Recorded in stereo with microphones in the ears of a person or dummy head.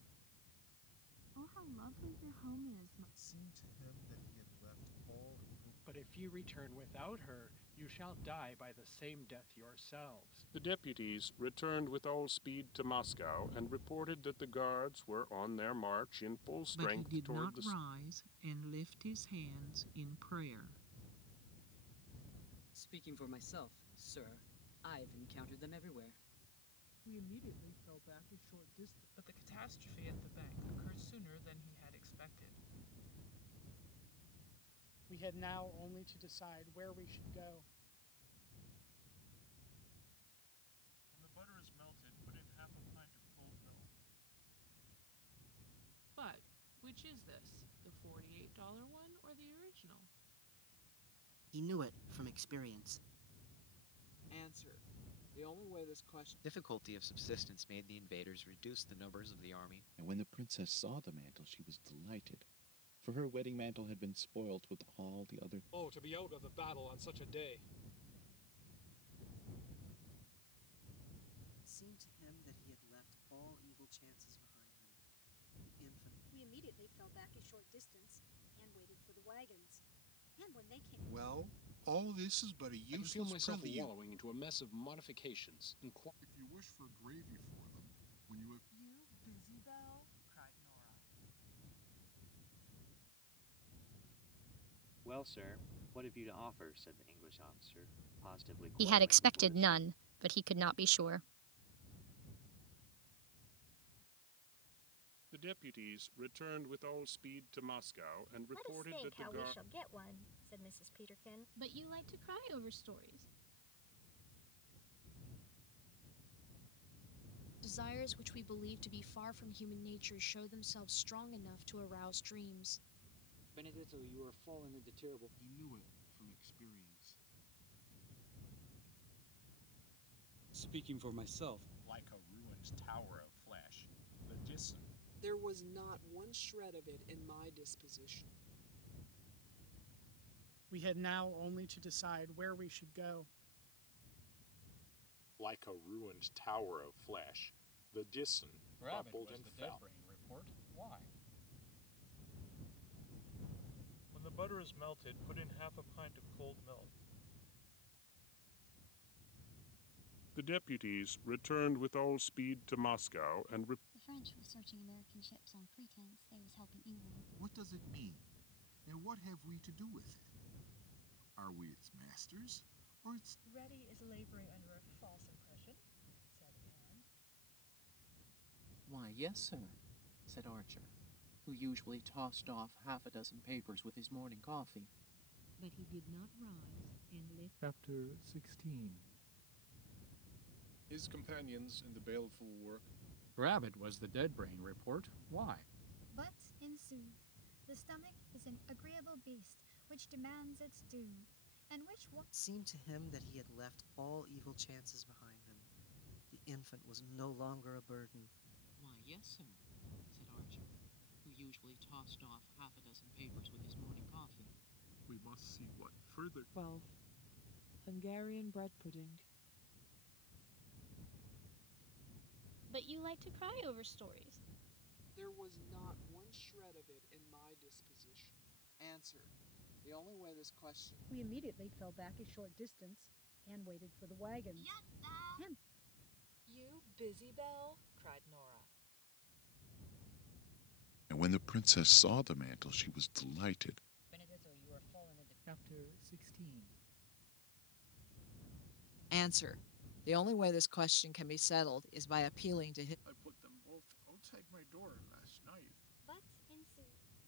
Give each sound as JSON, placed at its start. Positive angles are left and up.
{"t": 1.4, "sound": "a woman speaking", "side_deg": -80}
{"t": 3.2, "sound": "a man speaking", "side_deg": 75}
{"t": 5.9, "sound": "a woman speaking", "side_deg": 5}
{"t": 10.5, "sound": "a man speaking", "side_deg": 30}
{"t": 16.7, "sound": "a woman speaking", "side_deg": -70}
{"t": 22.8, "sound": "a man speaking", "side_deg": 60}
{"t": 27.1, "sound": "a woman speaking", "side_deg": 80}
{"t": 29.2, "sound": "a woman speaking", "side_deg": 65}
{"t": 35.1, "sound": "a man speaking", "side_deg": 20}
{"t": 41.1, "sound": "a man speaking", "side_deg": 85}
{"t": 46.2, "sound": "a woman speaking", "side_deg": -75}
{"t": 51.5, "sound": "a man speaking", "side_deg": -90}
{"t": 54.3, "sound": "a woman speaking", "side_deg": 35}
{"t": 56.4, "sound": "a man speaking", "side_deg": 70}
{"t": 60.0, "sound": "a man speaking", "side_deg": -40}
{"t": 65.7, "sound": "a man speaking", "side_deg": 30}
{"t": 71.7, "sound": "a man speaking", "side_deg": 90}
{"t": 76.3, "sound": "a woman speaking", "side_deg": 70}
{"t": 81.1, "sound": "a man speaking", "side_deg": -70}
{"t": 82.9, "sound": "a man speaking", "side_deg": 25}
{"t": 86.2, "sound": "a man speaking", "side_deg": -65}
{"t": 88.7, "sound": "a woman speaking", "side_deg": 85}
{"t": 95.0, "sound": "a man speaking", "side_deg": 0}
{"t": 98.8, "sound": "a woman speaking", "side_deg": -85}
{"t": 105.3, "sound": "a man speaking", "side_deg": -55}
{"t": 108.5, "sound": "a woman speaking", "side_deg": 10}
{"t": 111.6, "sound": "a woman speaking", "side_deg": -80}
{"t": 117.6, "sound": "a woman speaking", "side_deg": 60}
{"t": 123.5, "sound": "a man speaking", "side_deg": -30}
{"t": 125.4, "sound": "a man speaking", "side_deg": 50}
{"t": 130.5, "sound": "a man speaking", "side_deg": -35}
{"t": 131.8, "sound": "a man speaking", "side_deg": 70}
{"t": 135.2, "sound": "a woman speaking", "side_deg": -50}
{"t": 140.7, "sound": "a man speaking", "side_deg": -70}
{"t": 145.4, "sound": "a man speaking", "side_deg": 20}
{"t": 148.8, "sound": "a man speaking", "side_deg": 5}
{"t": 154.1, "sound": "a man speaking", "side_deg": 30}
{"t": 160.4, "sound": "a man speaking", "side_deg": 45}
{"t": 163.9, "sound": "a woman speaking", "side_deg": 30}
{"t": 167.4, "sound": "a man speaking", "side_deg": -80}
{"t": 173.4, "sound": "a woman speaking", "side_deg": 45}
{"t": 178.9, "sound": "a woman speaking", "side_deg": -15}
{"t": 185.6, "sound": "a woman speaking", "side_deg": -35}
{"t": 187.6, "sound": "a man speaking", "side_deg": -50}
{"t": 190.9, "sound": "a man speaking", "side_deg": -55}
{"t": 193.4, "sound": "a man speaking", "side_deg": -70}
{"t": 196.1, "sound": "a woman speaking", "side_deg": -75}
{"t": 202.3, "sound": "a man speaking", "side_deg": 80}
{"t": 208.8, "sound": "a woman speaking", "side_deg": 30}
{"t": 215.1, "sound": "a man speaking", "side_deg": 80}
{"t": 216.6, "sound": "a woman speaking", "side_deg": 35}
{"t": 222.7, "sound": "a woman speaking", "side_deg": -35}
{"t": 225.2, "sound": "a woman speaking", "side_deg": 0}
{"t": 228.8, "sound": "a woman speaking", "side_deg": 20}
{"t": 231.1, "sound": "a woman speaking", "side_deg": -5}
{"t": 234.6, "sound": "a woman speaking", "side_deg": -85}
{"t": 236.5, "sound": "a woman speaking", "side_deg": -35}
{"t": 241.1, "sound": "a man speaking", "side_deg": 60}
{"t": 244.1, "sound": "a man speaking", "side_deg": 40}
{"t": 245.5, "sound": "a man speaking", "side_deg": -50}
{"t": 249.1, "sound": "a woman speaking", "side_deg": 60}
{"t": 253.1, "sound": "a man speaking", "side_deg": -75}
{"t": 256.0, "sound": "a woman speaking", "side_deg": 30}